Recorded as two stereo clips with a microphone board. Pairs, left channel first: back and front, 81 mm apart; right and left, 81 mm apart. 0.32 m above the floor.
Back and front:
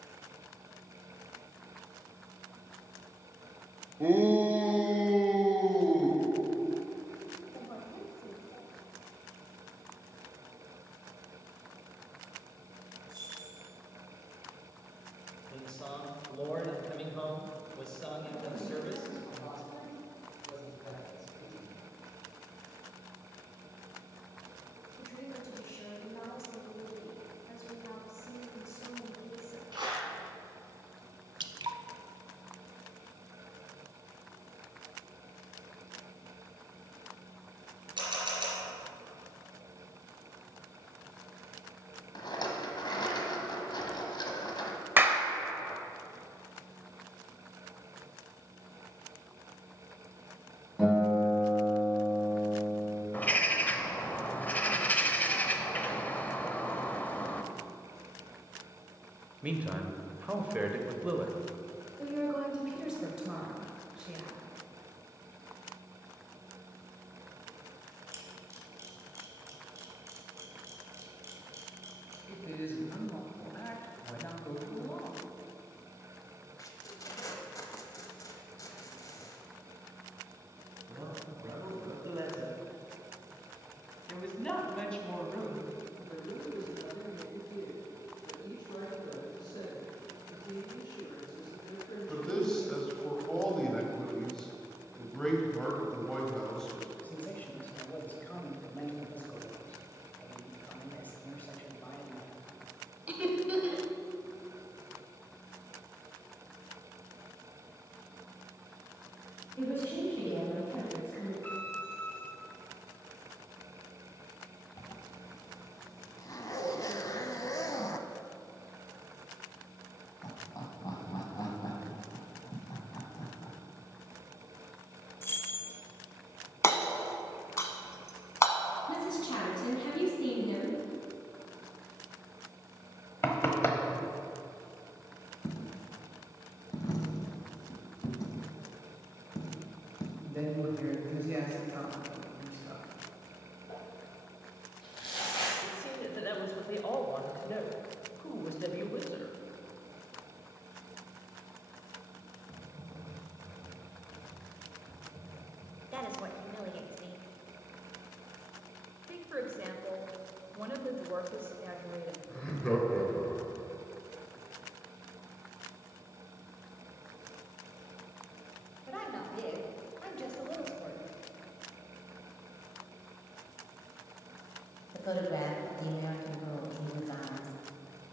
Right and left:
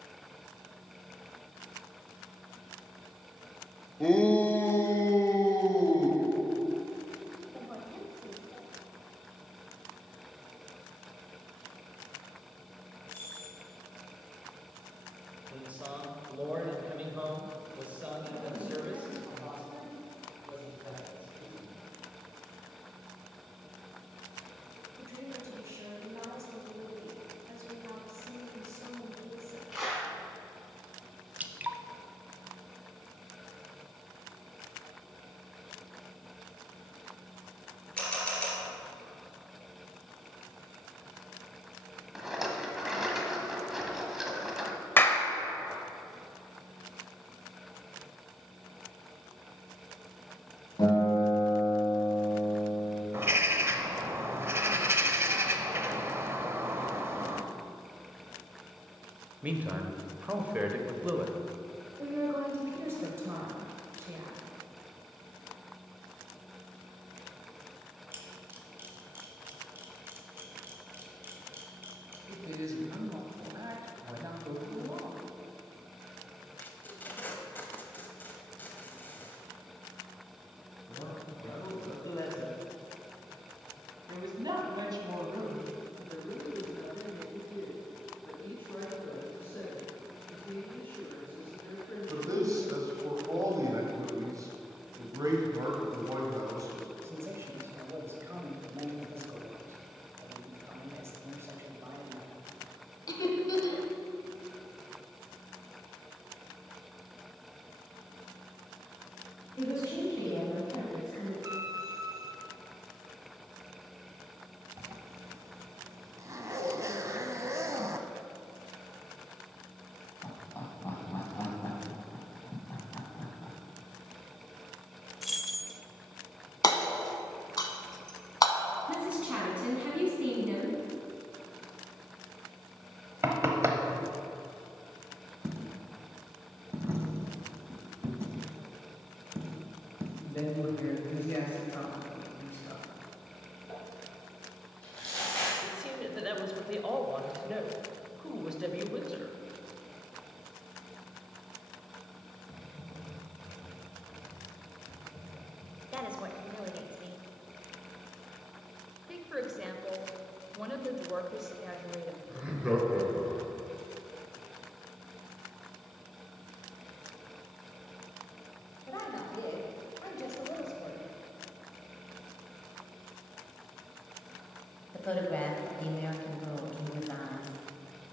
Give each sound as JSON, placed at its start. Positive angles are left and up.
{"t": 4.0, "sound": "a shout", "azimuth_deg": -15, "distance_m": 0.9}
{"t": 7.5, "sound": "a woman speaking", "azimuth_deg": 180, "distance_m": 1.3}
{"t": 13.1, "sound": "keys jangling", "azimuth_deg": -25, "distance_m": 2.0}
{"t": 15.5, "sound": "a man speaking", "azimuth_deg": 115, "distance_m": 1.1}
{"t": 18.3, "sound": "a man speaking", "azimuth_deg": 155, "distance_m": 3.0}
{"t": 25.0, "sound": "a woman speaking", "azimuth_deg": 135, "distance_m": 2.0}
{"t": 29.7, "sound": "a clap", "azimuth_deg": 5, "distance_m": 2.5}
{"t": 31.4, "sound": "dripping", "azimuth_deg": 20, "distance_m": 0.6}
{"t": 38.0, "sound": "a camera shutter", "azimuth_deg": -15, "distance_m": 3.0}
{"t": 42.1, "sound": "a rattle", "azimuth_deg": 175, "distance_m": 1.3}
{"t": 45.0, "sound": "a clap", "azimuth_deg": -45, "distance_m": 1.0}
{"t": 50.8, "sound": "a guitar", "azimuth_deg": -80, "distance_m": 3.0}
{"t": 53.1, "sound": "a bird", "azimuth_deg": 125, "distance_m": 0.7}
{"t": 59.4, "sound": "a man speaking", "azimuth_deg": 50, "distance_m": 0.9}
{"t": 62.0, "sound": "a woman speaking", "azimuth_deg": 75, "distance_m": 1.3}
{"t": 68.1, "sound": "a camera shutter", "azimuth_deg": 40, "distance_m": 1.2}
{"t": 72.3, "sound": "a woman speaking", "azimuth_deg": 125, "distance_m": 1.5}
{"t": 76.6, "sound": "tape being pulled", "azimuth_deg": -150, "distance_m": 1.0}
{"t": 80.9, "sound": "a man speaking", "azimuth_deg": -50, "distance_m": 2.0}
{"t": 84.1, "sound": "a woman speaking", "azimuth_deg": 105, "distance_m": 1.7}
{"t": 86.0, "sound": "a woman speaking", "azimuth_deg": -155, "distance_m": 4.0}
{"t": 92.1, "sound": "a man speaking", "azimuth_deg": 100, "distance_m": 2.0}
{"t": 97.0, "sound": "a man speaking", "azimuth_deg": 120, "distance_m": 1.6}
{"t": 103.1, "sound": "laughter", "azimuth_deg": -70, "distance_m": 1.6}
{"t": 109.6, "sound": "a woman speaking", "azimuth_deg": -125, "distance_m": 2.0}
{"t": 111.4, "sound": "a violin", "azimuth_deg": 115, "distance_m": 0.7}
{"t": 114.8, "sound": "a zipper", "azimuth_deg": 135, "distance_m": 0.6}
{"t": 120.2, "sound": "laughter", "azimuth_deg": -150, "distance_m": 1.8}
{"t": 125.2, "sound": "keys jangling", "azimuth_deg": 175, "distance_m": 0.6}
{"t": 126.6, "sound": "hammering", "azimuth_deg": -125, "distance_m": 0.9}
{"t": 128.9, "sound": "a woman speaking", "azimuth_deg": 165, "distance_m": 3.0}
{"t": 133.2, "sound": "knocking", "azimuth_deg": 130, "distance_m": 1.1}
{"t": 135.4, "sound": "a dropped coin", "azimuth_deg": 145, "distance_m": 0.8}
{"t": 140.3, "sound": "a man speaking", "azimuth_deg": -45, "distance_m": 1.7}
{"t": 143.7, "sound": "crumpling", "azimuth_deg": -165, "distance_m": 3.5}
{"t": 145.6, "sound": "a woman speaking", "azimuth_deg": 160, "distance_m": 1.1}
{"t": 152.5, "sound": "typing on a keyboard", "azimuth_deg": -90, "distance_m": 2.0}
{"t": 155.9, "sound": "a woman speaking", "azimuth_deg": 45, "distance_m": 1.0}
{"t": 159.1, "sound": "a woman speaking", "azimuth_deg": 15, "distance_m": 0.9}
{"t": 162.3, "sound": "laughter", "azimuth_deg": 130, "distance_m": 1.5}
{"t": 168.9, "sound": "a woman speaking", "azimuth_deg": -105, "distance_m": 1.7}
{"t": 174.9, "sound": "a woman speaking", "azimuth_deg": -160, "distance_m": 1.3}